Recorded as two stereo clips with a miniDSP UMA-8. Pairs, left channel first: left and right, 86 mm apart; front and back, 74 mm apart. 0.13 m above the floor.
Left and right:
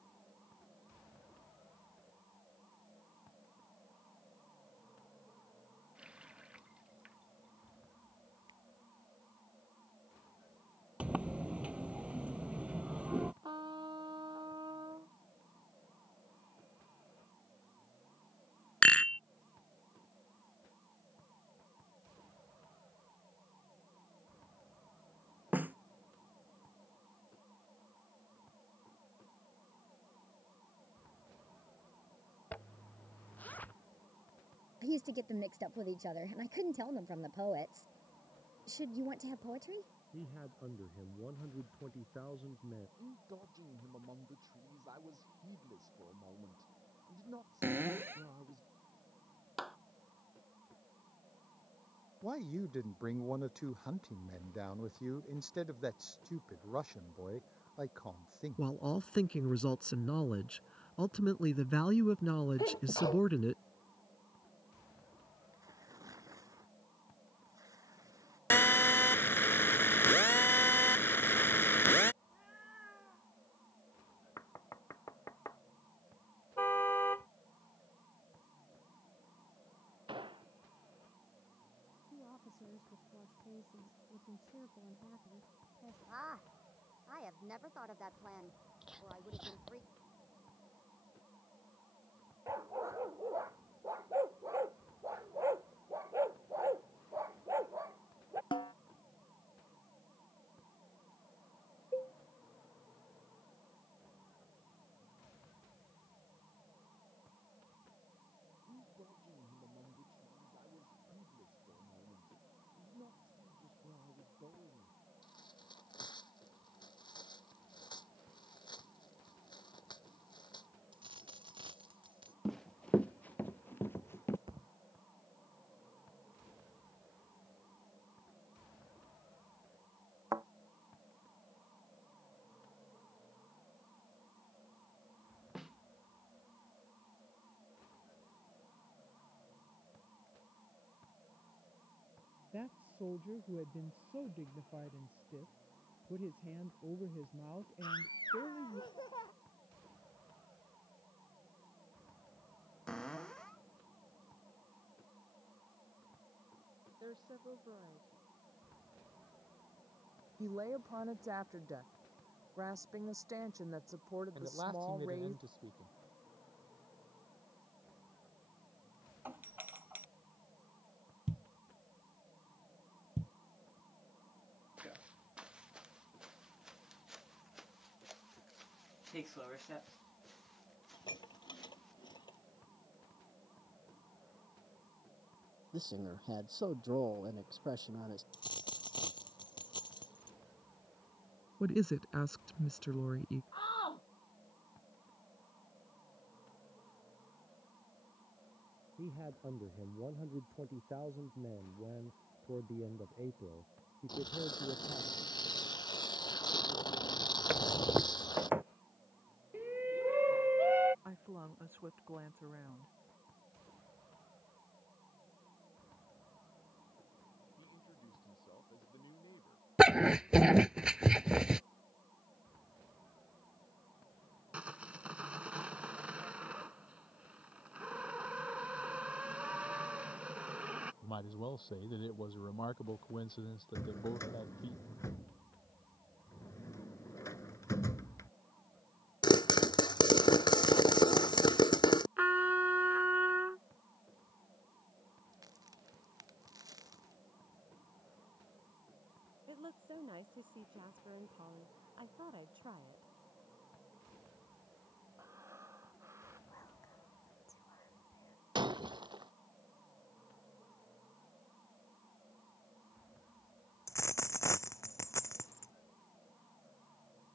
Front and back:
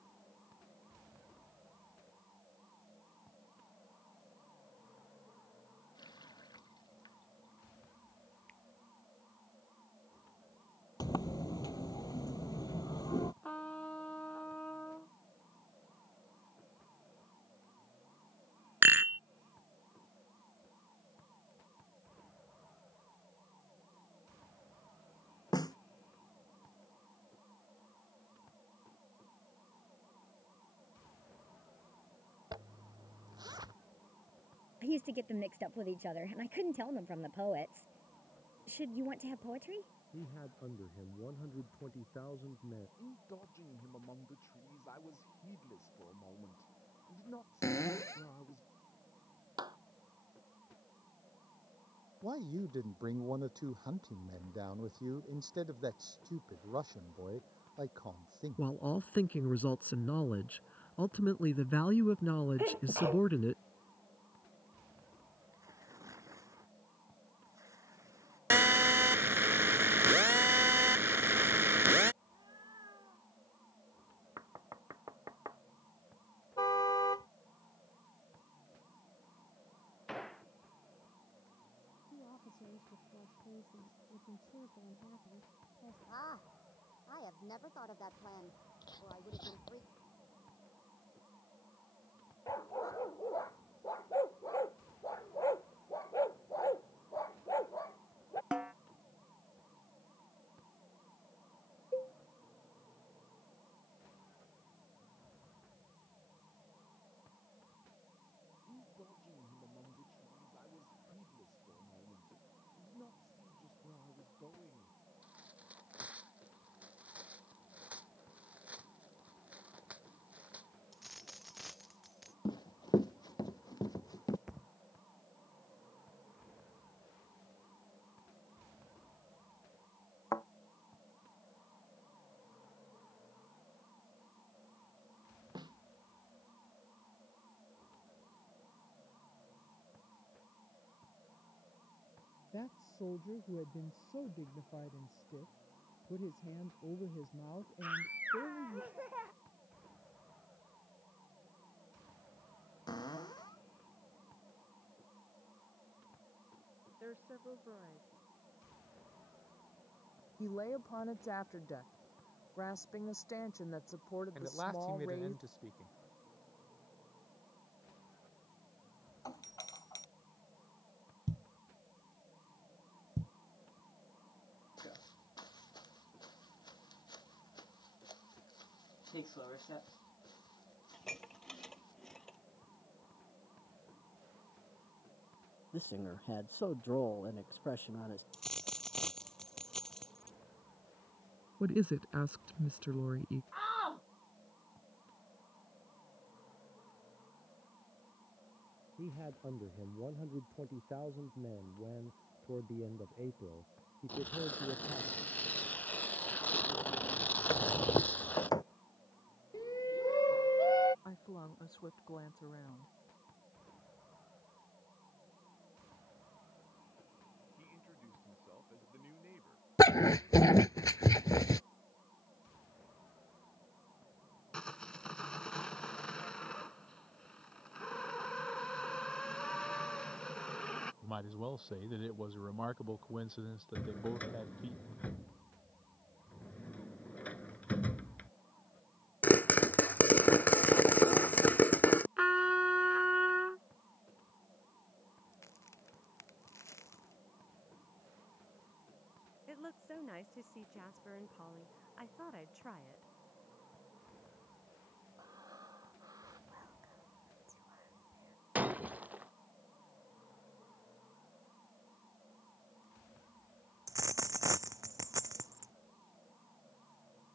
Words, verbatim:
I used to get them mixed up with each other, and I couldn't tell them from the poets. Should you want to have poetry? He had under him one hundred twenty thousand men. In dodging him among the trees, I was heedless for a moment, and did not see where I was. Why you didn't bring one or two hunting men down with you, instead of that stupid Russian boy, I can't think. While all thinking results in knowledge, ultimately the value of knowledge is subordinate. Ah, I have never thought of that plan, or I would have been free. That soldier, who had been so dignified and stiff, put his hand over his mouth and fairly... There are several varieties. He lay upon its afterdeck, grasping a stanchion that supported and the small raised... And at last he made an end to speaking. Take slower step. The singer had so droll an expression on his... What is it? Asked Mister Lorry. Oh! He had under him one hundred twenty thousand men when, toward the end of April, he prepared to attack. I flung a swift glance around. He introduced himself as the new neighbor. Might as well say that it was a remarkable coincidence that they both had feet. It looked so nice to see Jasper and Polly. I thought I'd try it.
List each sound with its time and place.
6.0 s a running tap: 15° right
8.5 s a finger snap: 75° right
11.0 s a sliding door: 15° right
13.4 s a trumpet: 70° right
18.8 s a rattle: 150° left
25.5 s a snare drum: 20° right
32.5 s a zipper: 160° left
34.8 s a woman speaking: 125° right
40.1 s a man speaking: 20° right
43.0 s a man speaking: 50° right
47.6 s a cupboard door: 30° right
49.6 s a clap: straight behind
52.2 s a man speaking: 175° right
58.6 s a man speaking: 25° left
62.6 s a sneeze: 125° left
65.4 s tearing paper: 135° right
68.5 s a phone buzzing: 140° left
72.2 s a cat meowing: 170° right
74.4 s knocking: 145° left
76.6 s a car horn: 25° left
80.1 s a gunshot: 85° right
82.1 s a woman speaking: straight ahead
86.1 s a woman speaking: 10° right
88.8 s whispering: 10° right
92.5 s a dog barking: 40° right
98.5 s a snare drum: 100° left
101.9 s a cowbell: 30° left
108.7 s a man speaking: 90° right
115.2 s tearing paper: 110° left
120.9 s a dropped coin: 90° right
122.5 s running footsteps: straight ahead; by 124.4 s 30° left
124.5 s a thud: 90° right
130.3 s a thud: 40° right
135.6 s a snare drum: 175° right
142.5 s a woman speaking: 20° right
147.8 s a scream: 110° left
152.9 s a cupboard door: 10° left
157.0 s a woman speaking: 120° right
160.4 s a woman speaking: 45° right
164.3 s a man speaking: 95° right
169.2 s a doorbell: 25° right
171.3 s a thud: 170° right
174.8 s footsteps: 15° right; by 181.9 s 5° left
180.9 s dishes clattering: 80° left
185.7 s a man speaking: 60° right
188.3 s a dropped coin: 80° left
191.6 s a woman speaking: 170° left
193.5 s a shout: 95° left
199.0 s a man speaking: 135° right
204.1 s tearing paper: 65° left
207.5 s a toilet flushing: 25° right
209.5 s a shout: 25° right
211.1 s a woman speaking: 25° right
217.6 s a man speaking: 115° left
219.8 s a dog barking: 10° right
224.5 s sawing: 50° right
231.0 s a man speaking: 100° left
233.8 s a drawer: 60° left
239.2 s a pop: 65° left
242.2 s a trumpet: 125° right
245.3 s a crack: 50° right
249.5 s a woman speaking: 95° right
255.2 s breathing: 145° right
256.5 s whispering: 135° left
258.6 s breaking glass: 115° right
263.9 s a dropped coin: 140° left